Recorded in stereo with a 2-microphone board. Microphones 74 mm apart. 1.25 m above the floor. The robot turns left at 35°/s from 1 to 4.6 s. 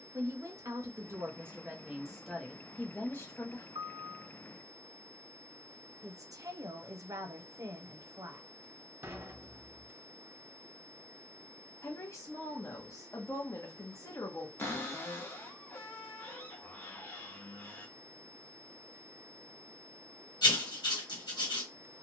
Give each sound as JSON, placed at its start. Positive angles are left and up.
{"t": 0.1, "sound": "a woman speaking", "azimuth_deg": -135, "distance_m": 0.8}
{"t": 3.8, "sound": "a piano", "side_deg": -85, "distance_m": 0.5}
{"t": 6.0, "sound": "a woman speaking", "side_deg": -50, "distance_m": 0.6}
{"t": 9.0, "sound": "dishes clattering", "side_deg": -35, "distance_m": 0.7}
{"t": 11.8, "sound": "a woman speaking", "side_deg": 40, "distance_m": 0.9}
{"t": 14.6, "sound": "a cupboard door", "side_deg": 30, "distance_m": 0.8}
{"t": 20.4, "sound": "writing", "side_deg": 70, "distance_m": 1.4}